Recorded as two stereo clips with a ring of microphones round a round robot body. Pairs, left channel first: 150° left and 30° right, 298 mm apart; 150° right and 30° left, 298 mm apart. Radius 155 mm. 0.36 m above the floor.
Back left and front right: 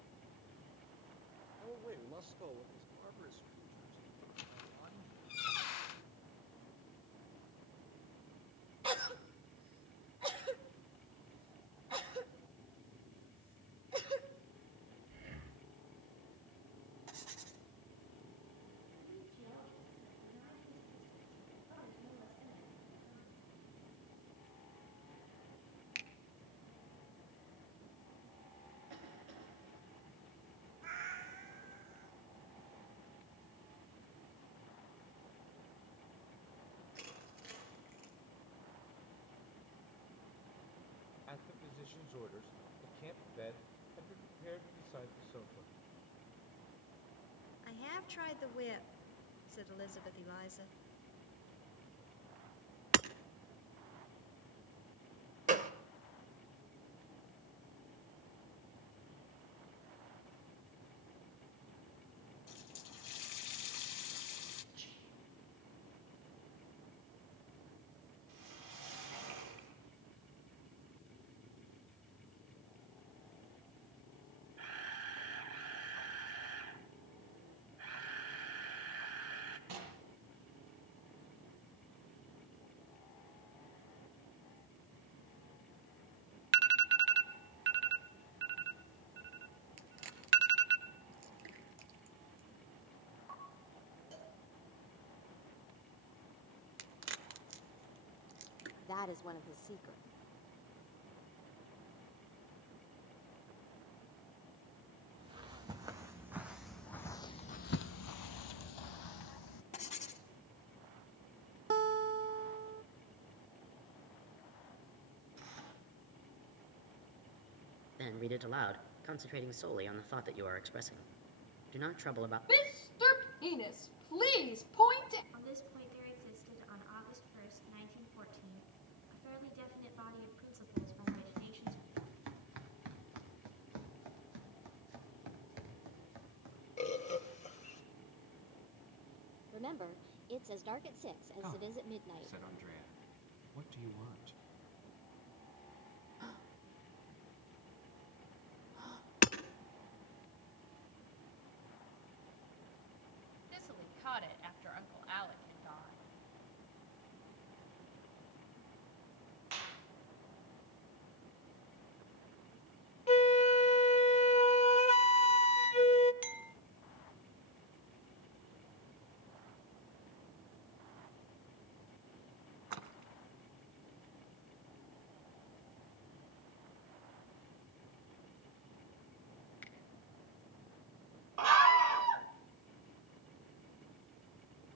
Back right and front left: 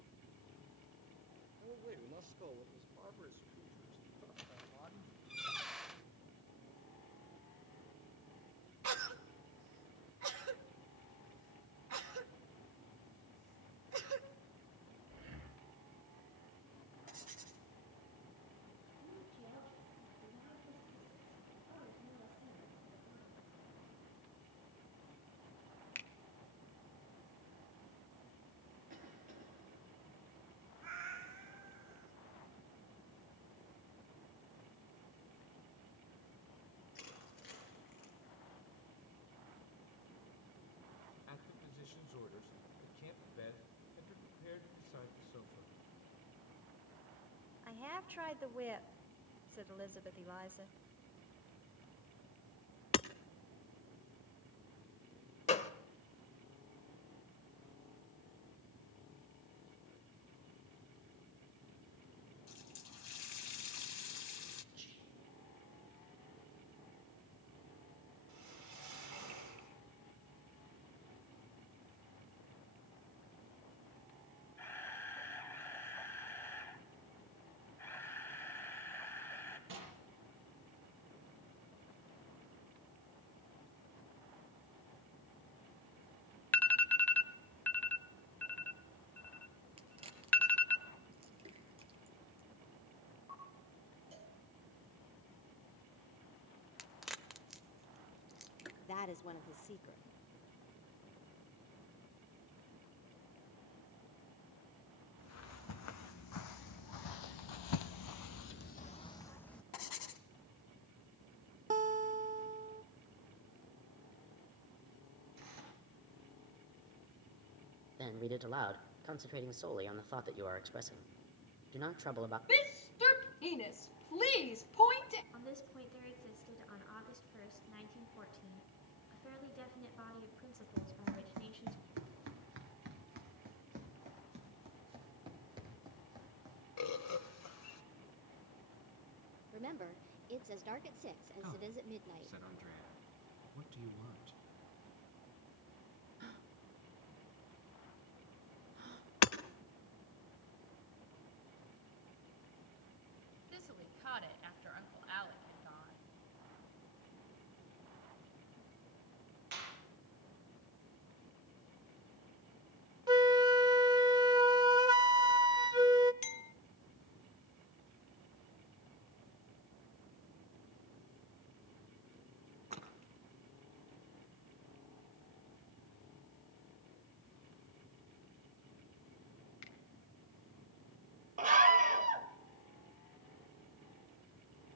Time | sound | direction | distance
1.6 | a man speaking | 60° left | 1.4 m
4.2 | a squeak | 120° left | 0.6 m
8.8 | a cough | 40° left | 1.8 m
15.1 | breathing | 15° right | 6 m
17.1 | writing | 35° right | 3.5 m
19.0 | a woman speaking | 40° right | 8.5 m
25.9 | a finger snap | 70° right | 1.2 m
28.9 | a cough | 35° right | 9 m
30.8 | a cat meowing | 10° right | 3 m
37.0 | crushing | 90° right | 10 m
41.3 | a man speaking | 125° right | 1.8 m
47.6 | a woman speaking | 110° left | 1.6 m
52.9 | hammering | 75° right | 0.7 m
55.5 | a gunshot | 90° right | 1.9 m
62.5 | a running tap | 175° left | 1.7 m
64.7 | whispering | 10° right | 6.5 m
68.3 | a whoosh | 5° right | 8 m
74.6 | a camera shutter | 70° right | 3 m
79.7 | knocking | 20° right | 9.5 m
86.5 | an alarm | 65° right | 1.4 m
89.8 | a crack | 45° right | 3 m
94.1 | a cowbell | 40° right | 6 m
96.8 | a crack | 60° right | 1.6 m
98.8 | a woman speaking | 160° right | 0.8 m
105.2 | footsteps | 105° right | 2 m
109.7 | writing | 140° right | 2.5 m
111.7 | a guitar | 15° right | 1.0 m
115.4 | tearing paper | 5° left | 9 m
118.0 | a man speaking | 35° right | 1.4 m
122.5 | a shout | 170° right | 1.0 m
125.3 | a woman speaking | 60° right | 5.5 m
130.8 | running footsteps | 35° left | 1.8 m
136.8 | a bird | 150° right | 1.9 m
139.5 | a woman speaking | 15° left | 1.0 m
141.4 | a man speaking | 15° right | 3 m
146.2 | a gasp | 40° left | 1.7 m
149.2 | hammering | 145° right | 1.1 m
153.5 | a woman speaking | 10° right | 2.5 m
159.5 | a clap | 30° right | 8 m
163.1 | a flute | 95° left | 0.8 m
166.2 | a clink | 110° right | 0.6 m
172.7 | a splash | 40° right | 2 m
179.6 | a finger snap | 125° right | 2.5 m
181.4 | a scream | 30° right | 1.6 m